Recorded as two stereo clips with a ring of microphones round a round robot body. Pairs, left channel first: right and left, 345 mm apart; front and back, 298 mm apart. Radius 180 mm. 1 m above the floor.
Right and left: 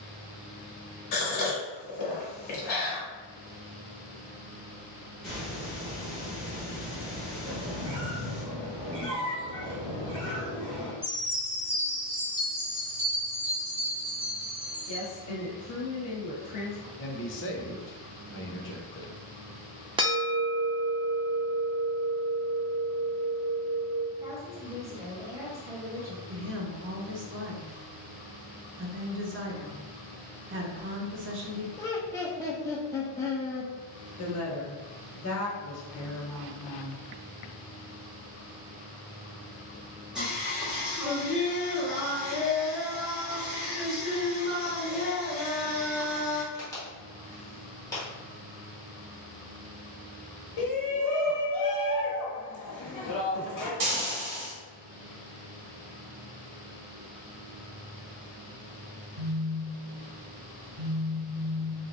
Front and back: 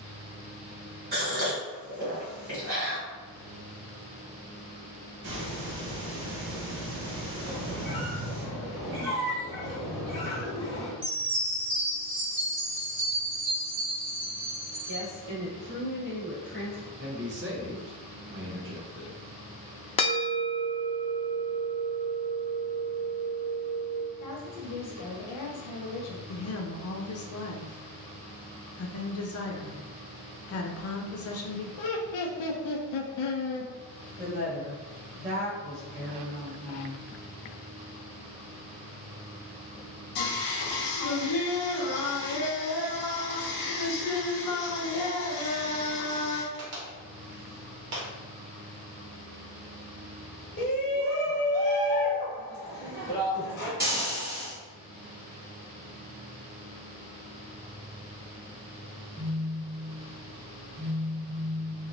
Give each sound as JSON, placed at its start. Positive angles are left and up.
{"t": 1.1, "sound": "a gasp", "azimuth_deg": -120, "distance_m": 1.3}
{"t": 5.2, "sound": "a hiss", "azimuth_deg": 180, "distance_m": 1.2}
{"t": 7.4, "sound": "a squeak", "azimuth_deg": 165, "distance_m": 1.9}
{"t": 11.0, "sound": "a chime", "azimuth_deg": 165, "distance_m": 1.9}
{"t": 14.9, "sound": "a woman speaking", "azimuth_deg": -55, "distance_m": 1.0}
{"t": 17.0, "sound": "a man speaking", "azimuth_deg": -135, "distance_m": 0.7}
{"t": 20.0, "sound": "a bell", "azimuth_deg": 35, "distance_m": 0.5}
{"t": 24.2, "sound": "a woman speaking", "azimuth_deg": 10, "distance_m": 0.9}
{"t": 26.3, "sound": "a woman speaking", "azimuth_deg": 35, "distance_m": 0.7}
{"t": 31.8, "sound": "laughter", "azimuth_deg": -10, "distance_m": 0.6}
{"t": 34.2, "sound": "a woman speaking", "azimuth_deg": -120, "distance_m": 1.0}
{"t": 40.1, "sound": "singing", "azimuth_deg": 5, "distance_m": 0.7}
{"t": 46.5, "sound": "a crack", "azimuth_deg": -170, "distance_m": 1.3}
{"t": 50.6, "sound": "a shout", "azimuth_deg": -55, "distance_m": 0.9}
{"t": 53.8, "sound": "frying", "azimuth_deg": 125, "distance_m": 1.8}
{"t": 59.2, "sound": "a phone buzzing", "azimuth_deg": 40, "distance_m": 1.1}